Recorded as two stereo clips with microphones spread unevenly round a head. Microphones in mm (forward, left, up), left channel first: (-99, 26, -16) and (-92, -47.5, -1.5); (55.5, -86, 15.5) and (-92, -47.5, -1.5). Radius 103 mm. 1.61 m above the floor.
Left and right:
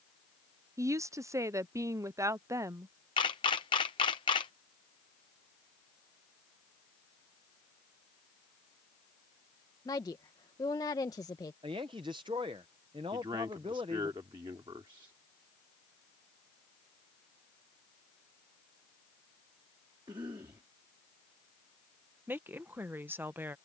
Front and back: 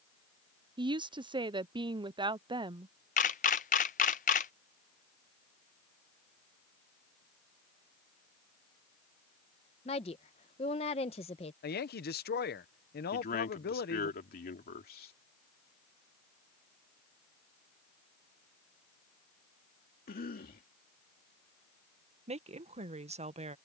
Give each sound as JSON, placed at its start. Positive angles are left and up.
{"t": 0.8, "sound": "a woman speaking", "azimuth_deg": -130}
{"t": 3.2, "sound": "a camera shutter", "azimuth_deg": 45}
{"t": 9.8, "sound": "a woman speaking", "azimuth_deg": 35}
{"t": 11.6, "sound": "a woman speaking", "azimuth_deg": -30}
{"t": 13.1, "sound": "a man speaking", "azimuth_deg": -30}
{"t": 20.1, "sound": "a cough", "azimuth_deg": -30}
{"t": 22.3, "sound": "a woman speaking", "azimuth_deg": -145}